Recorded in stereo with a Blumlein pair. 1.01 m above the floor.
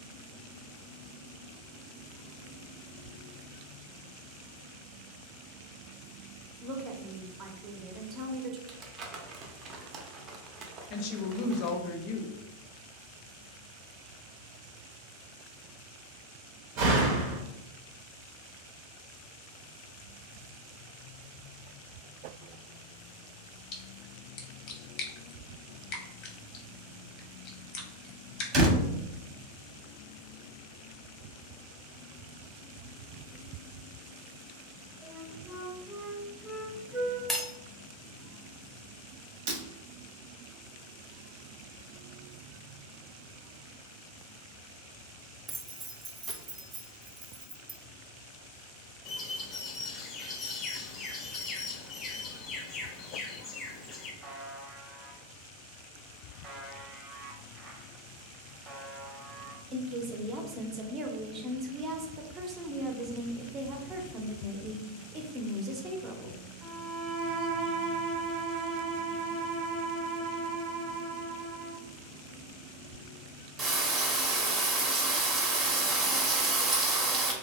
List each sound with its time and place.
6.6 s a woman speaking: 30° right, 0.6 m
8.7 s crumpling: 30° right, 0.6 m
10.9 s a woman speaking: 45° left, 0.5 m
16.8 s a door slam: 40° right, 0.6 m
23.7 s a splash: 40° left, 0.6 m
28.5 s a door slam: 30° right, 0.8 m
35.0 s a flute: 10° right, 0.8 m
37.3 s breaking glass: 5° right, 0.8 m
39.5 s breaking glass: 50° right, 0.7 m
45.5 s keys jangling: 20° right, 0.6 m
49.0 s a bird: 30° left, 0.5 m
54.2 s a buzzer: 25° right, 0.7 m
59.7 s a woman speaking: 25° right, 0.6 m
66.6 s a violin: 5° right, 0.9 m
73.6 s frying: 25° right, 0.7 m